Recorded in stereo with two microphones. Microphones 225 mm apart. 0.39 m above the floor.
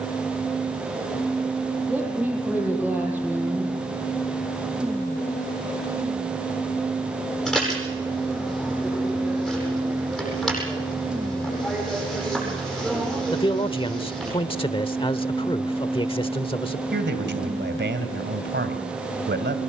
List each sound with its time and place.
1.9 s a woman speaking: 5° right (ahead or behind), 9.5 m
7.5 s dishes clattering: centre (ahead or behind), 9.5 m
13.3 s a man speaking: 25° left (ahead or behind), 1.0 m
16.9 s a man speaking: 55° right (ahead or behind), 2.5 m